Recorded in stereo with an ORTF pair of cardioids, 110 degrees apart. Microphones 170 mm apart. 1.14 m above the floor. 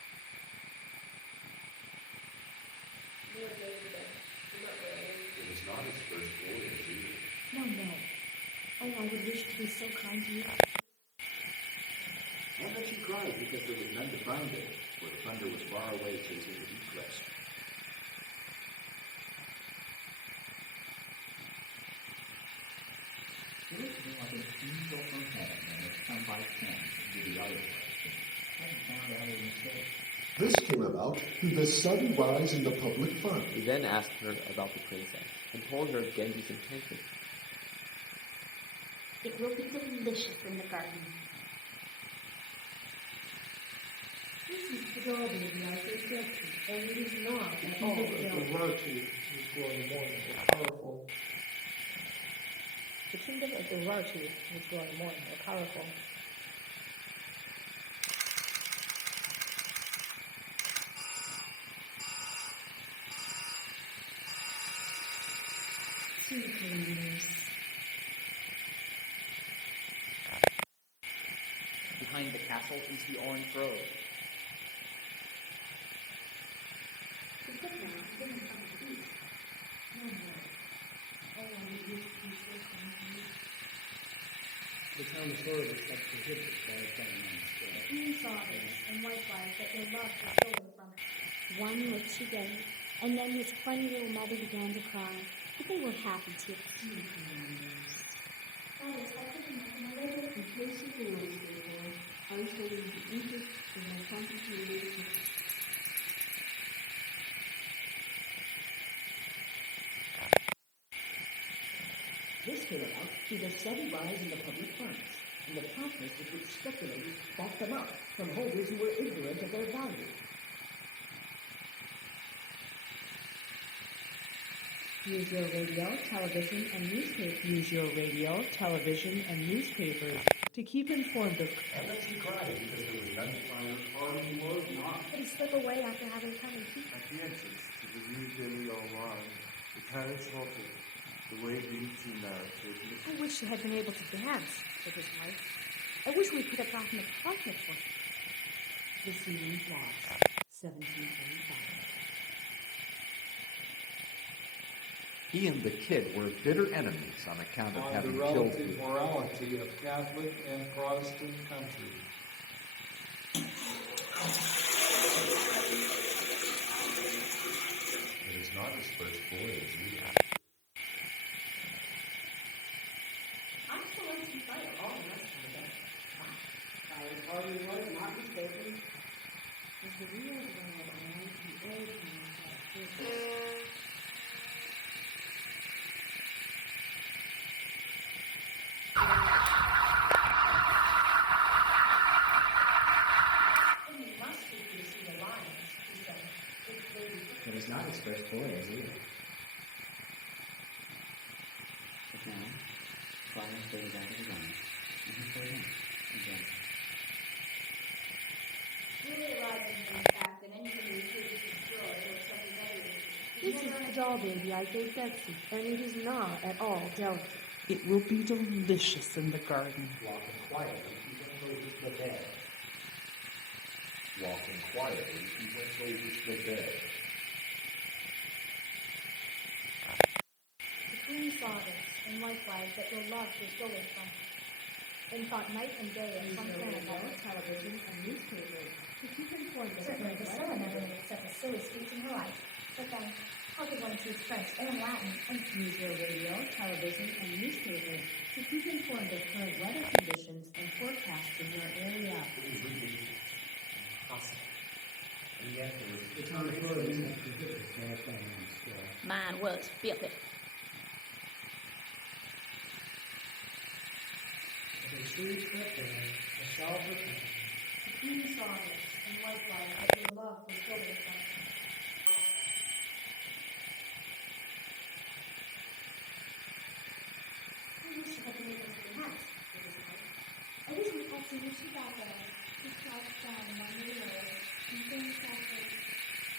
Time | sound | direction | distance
3.3 | a woman speaking | 35° left | 2 m
5.4 | a man speaking | 20° left | 3.5 m
7.5 | a woman speaking | straight ahead | 1.2 m
12.6 | a man speaking | 30° right | 2.5 m
23.7 | a man speaking | 35° left | 2 m
30.4 | a man speaking | 25° right | 1.5 m
33.5 | a man speaking | 25° left | 0.6 m
39.2 | a woman speaking | 5° right | 1.4 m
44.5 | a woman speaking | 15° left | 2.5 m
47.6 | a woman speaking | 5° right | 1.6 m
53.1 | a woman speaking | 40° right | 0.7 m
58.0 | a camera shutter | 45° right | 0.8 m
61.0 | a doorbell | 25° left | 4.5 m
66.2 | a woman speaking | 25° left | 2.5 m
72.0 | a man speaking | 55° left | 0.9 m
77.5 | a woman speaking | 20° left | 4 m
79.9 | a woman speaking | 55° left | 2 m
85.0 | a man speaking | 45° left | 1.3 m
87.7 | a woman speaking | 5° right | 1.2 m
91.5 | a woman speaking | 35° right | 0.5 m
96.7 | a woman speaking | 10° left | 2.5 m
98.8 | a woman speaking | 15° left | 4 m
100.3 | a woman speaking | 55° left | 1.5 m
105.1 | ticking | 20° left | 2.5 m
112.5 | a man speaking | 20° left | 1.1 m
125.0 | a woman speaking | 20° left | 0.8 m
127.4 | a woman speaking | 40° left | 0.6 m
131.7 | a man speaking | 25° left | 4.5 m
133.5 | a man speaking | 35° left | 3 m
135.1 | a woman speaking | 60° left | 0.8 m
136.9 | a man speaking | 15° left | 1.3 m
143.1 | a woman speaking | 65° left | 0.5 m
149.0 | a woman speaking | 45° right | 0.7 m
155.3 | a man speaking | 60° left | 0.6 m
157.7 | a man speaking | straight ahead | 2 m
163.3 | a toilet flushing | 35° left | 0.7 m
168.2 | a man speaking | 25° right | 1.6 m
173.7 | a woman speaking | 20° left | 4 m
176.9 | a man speaking | 35° left | 3.5 m
179.8 | a woman speaking | 30° right | 2.5 m
183.0 | a violin | 60° left | 1.4 m
189.0 | an alarm | 25° right | 0.5 m
193.8 | a woman speaking | 20° left | 4.5 m
197.4 | a man speaking | 55° left | 1.3 m
202.1 | a man speaking | 40° left | 1.4 m
209.0 | a woman speaking | 20° left | 3.5 m
213.4 | a woman speaking | 25° right | 0.7 m
217.7 | a woman speaking | 40° left | 0.5 m
220.0 | a man speaking | 45° left | 3.5 m
224.2 | a man speaking | 20° left | 2 m
230.9 | a woman speaking | 30° right | 1.1 m
236.2 | a woman speaking | 65° left | 1.2 m
239.8 | a woman speaking | 15° right | 2 m
245.5 | a woman speaking | 20° left | 1.6 m
252.4 | a man speaking | 15° right | 2.5 m
256.1 | a man speaking | 30° right | 2 m
259.0 | a woman speaking | 5° left | 0.6 m
264.8 | a man speaking | 35° left | 3.5 m
267.9 | a woman speaking | 55° left | 2 m
272.1 | a chime | 15° right | 1.2 m
277.8 | a woman speaking | 45° left | 3 m
281.1 | a woman speaking | 55° left | 2.5 m